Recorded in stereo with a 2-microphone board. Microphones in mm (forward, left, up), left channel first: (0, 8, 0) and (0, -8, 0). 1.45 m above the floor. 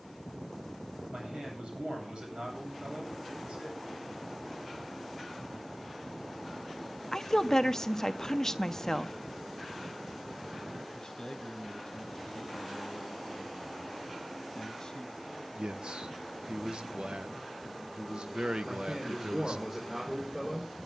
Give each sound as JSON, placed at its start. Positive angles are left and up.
{"t": 1.1, "sound": "a man speaking", "side_deg": -65, "distance_m": 8.5}
{"t": 7.1, "sound": "a woman speaking", "side_deg": 30, "distance_m": 0.9}
{"t": 10.9, "sound": "a man speaking", "side_deg": 35, "distance_m": 2.0}
{"t": 15.6, "sound": "a man speaking", "side_deg": -75, "distance_m": 1.1}
{"t": 18.6, "sound": "a man speaking", "side_deg": -25, "distance_m": 4.0}